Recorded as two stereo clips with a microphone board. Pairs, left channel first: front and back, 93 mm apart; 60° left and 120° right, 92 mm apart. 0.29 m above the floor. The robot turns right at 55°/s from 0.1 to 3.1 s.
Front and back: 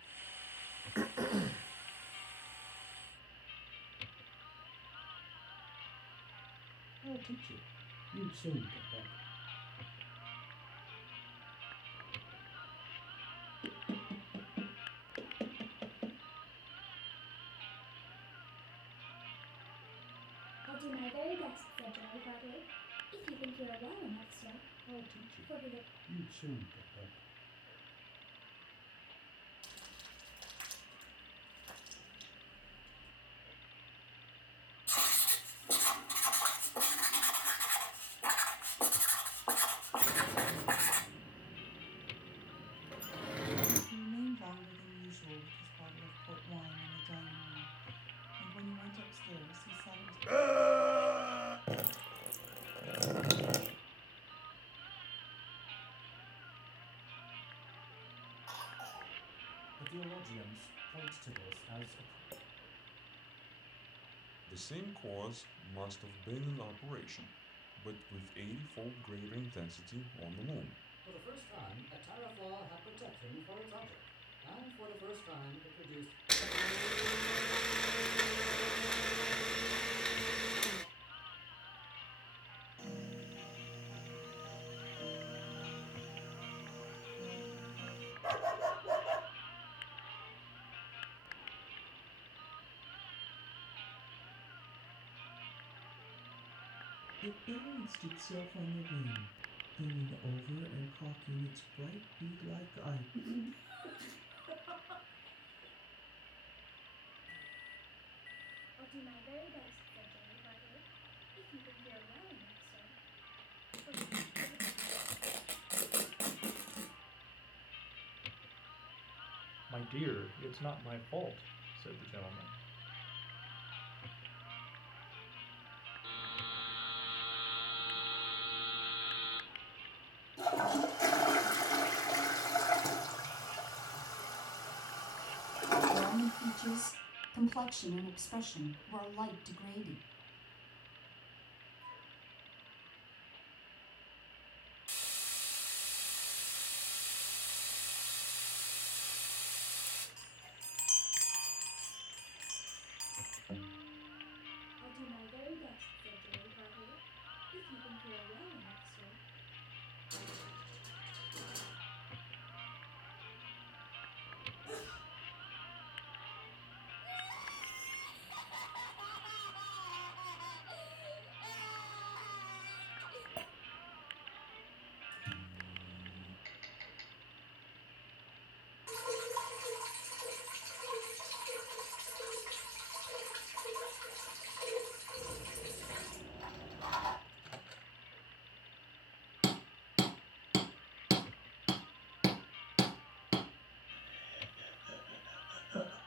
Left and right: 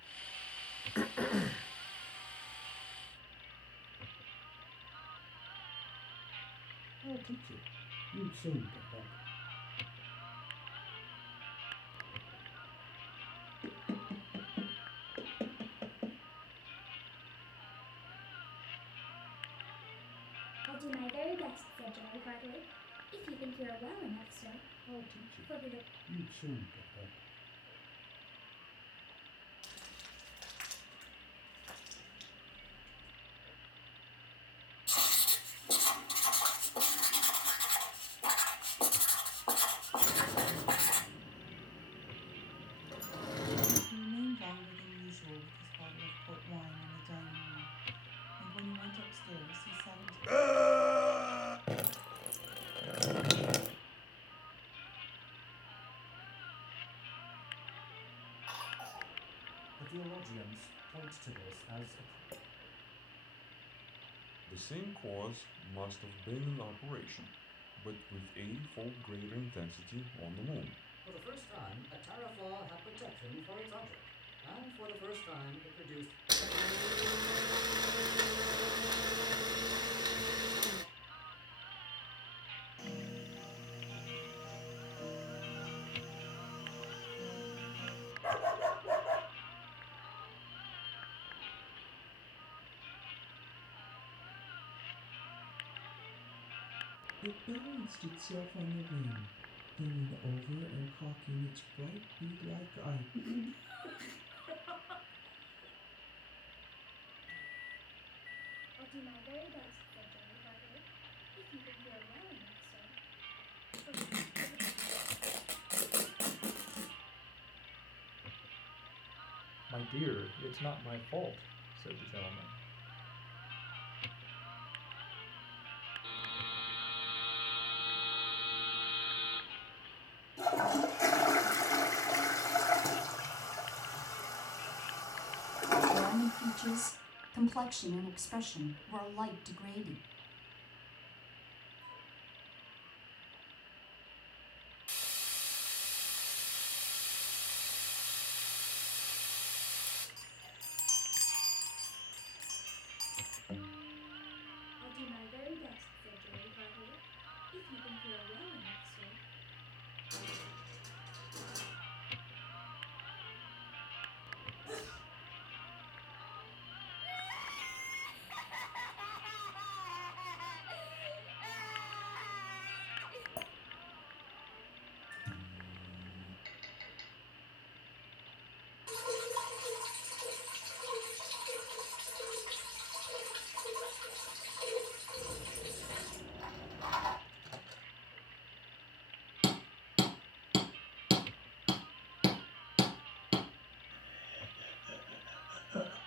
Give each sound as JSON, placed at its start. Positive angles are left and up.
{"t": 0.9, "sound": "throat clearing", "azimuth_deg": 120, "distance_m": 0.7}
{"t": 7.0, "sound": "a man speaking", "azimuth_deg": 105, "distance_m": 1.0}
{"t": 13.6, "sound": "knocking", "azimuth_deg": 180, "distance_m": 1.1}
{"t": 15.2, "sound": "knocking", "azimuth_deg": -95, "distance_m": 0.8}
{"t": 20.7, "sound": "a woman speaking", "azimuth_deg": 170, "distance_m": 4.0}
{"t": 24.9, "sound": "a man speaking", "azimuth_deg": 115, "distance_m": 1.1}
{"t": 29.6, "sound": "crumpling", "azimuth_deg": 160, "distance_m": 3.5}
{"t": 34.9, "sound": "writing", "azimuth_deg": 70, "distance_m": 1.1}
{"t": 40.0, "sound": "a sliding door", "azimuth_deg": 105, "distance_m": 1.2}
{"t": 43.9, "sound": "a woman speaking", "azimuth_deg": -155, "distance_m": 1.9}
{"t": 50.3, "sound": "a shout", "azimuth_deg": 135, "distance_m": 1.0}
{"t": 51.7, "sound": "dripping", "azimuth_deg": 160, "distance_m": 0.6}
{"t": 58.5, "sound": "a cough", "azimuth_deg": -45, "distance_m": 2.5}
{"t": 59.8, "sound": "a man speaking", "azimuth_deg": -155, "distance_m": 1.7}
{"t": 62.3, "sound": "a clink", "azimuth_deg": 90, "distance_m": 0.8}
{"t": 64.5, "sound": "a man speaking", "azimuth_deg": 90, "distance_m": 0.9}
{"t": 71.0, "sound": "a man speaking", "azimuth_deg": 160, "distance_m": 4.5}
{"t": 76.3, "sound": "a blender", "azimuth_deg": -80, "distance_m": 0.6}
{"t": 82.8, "sound": "a piano", "azimuth_deg": 150, "distance_m": 1.7}
{"t": 88.2, "sound": "a dog barking", "azimuth_deg": 125, "distance_m": 2.5}
{"t": 97.2, "sound": "a woman speaking", "azimuth_deg": -130, "distance_m": 3.5}
{"t": 103.1, "sound": "laughter", "azimuth_deg": 140, "distance_m": 3.5}
{"t": 107.3, "sound": "a microwave", "azimuth_deg": -10, "distance_m": 0.8}
{"t": 108.8, "sound": "a woman speaking", "azimuth_deg": 120, "distance_m": 1.7}
{"t": 113.7, "sound": "tearing paper", "azimuth_deg": -145, "distance_m": 1.1}
{"t": 119.7, "sound": "a man speaking", "azimuth_deg": 70, "distance_m": 1.1}
{"t": 126.0, "sound": "a buzzer", "azimuth_deg": -140, "distance_m": 3.5}
{"t": 130.4, "sound": "a toilet flushing", "azimuth_deg": 25, "distance_m": 0.9}
{"t": 135.9, "sound": "a woman speaking", "azimuth_deg": -35, "distance_m": 2.5}
{"t": 141.8, "sound": "a flute", "azimuth_deg": -130, "distance_m": 1.3}
{"t": 144.9, "sound": "frying", "azimuth_deg": 15, "distance_m": 1.4}
{"t": 150.2, "sound": "a chime", "azimuth_deg": 100, "distance_m": 1.0}
{"t": 153.5, "sound": "a guitar", "azimuth_deg": 155, "distance_m": 1.3}
{"t": 154.8, "sound": "a woman speaking", "azimuth_deg": 150, "distance_m": 3.5}
{"t": 160.1, "sound": "a cupboard door", "azimuth_deg": -160, "distance_m": 1.8}
{"t": 164.7, "sound": "a sneeze", "azimuth_deg": -60, "distance_m": 2.5}
{"t": 167.0, "sound": "crying", "azimuth_deg": -10, "distance_m": 1.1}
{"t": 173.4, "sound": "a clink", "azimuth_deg": 105, "distance_m": 0.9}
{"t": 175.1, "sound": "a microwave", "azimuth_deg": 165, "distance_m": 4.0}
{"t": 176.4, "sound": "tapping", "azimuth_deg": -125, "distance_m": 2.5}
{"t": 178.9, "sound": "dripping", "azimuth_deg": -125, "distance_m": 2.5}
{"t": 185.2, "sound": "a rattle", "azimuth_deg": -155, "distance_m": 3.5}
{"t": 187.2, "sound": "a microwave", "azimuth_deg": -105, "distance_m": 1.0}
{"t": 189.4, "sound": "hammering", "azimuth_deg": -125, "distance_m": 1.7}
{"t": 193.9, "sound": "laughter", "azimuth_deg": -145, "distance_m": 3.0}